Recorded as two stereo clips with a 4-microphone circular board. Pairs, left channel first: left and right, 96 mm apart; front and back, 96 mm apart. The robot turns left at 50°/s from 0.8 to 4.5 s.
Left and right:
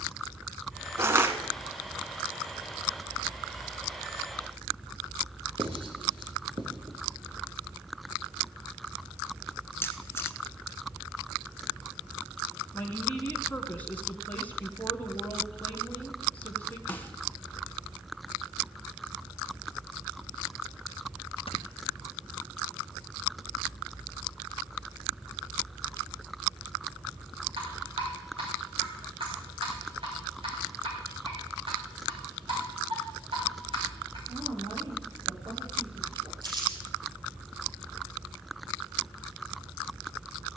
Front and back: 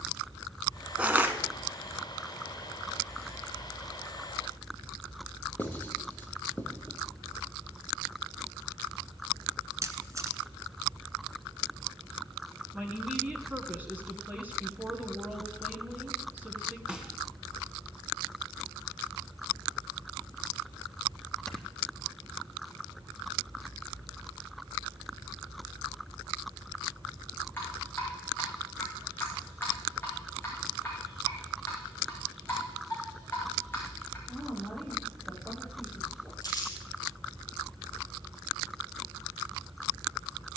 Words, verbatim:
My immediate purpose is to place before the world plainly, succinctly,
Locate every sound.
1.0 s crushing: 115° right, 1.2 m; by 1.4 s 130° right, 1.2 m
5.6 s writing: 70° right, 3 m
9.8 s a camera shutter: 140° left, 1.1 m
12.7 s a woman speaking: 135° left, 1.7 m
16.9 s a snare drum: 110° left, 1.7 m
21.5 s snoring: 85° left, 1.3 m
27.6 s dripping: 70° right, 6 m
34.3 s a woman speaking: 100° right, 7 m
36.4 s crumpling: 50° right, 3.5 m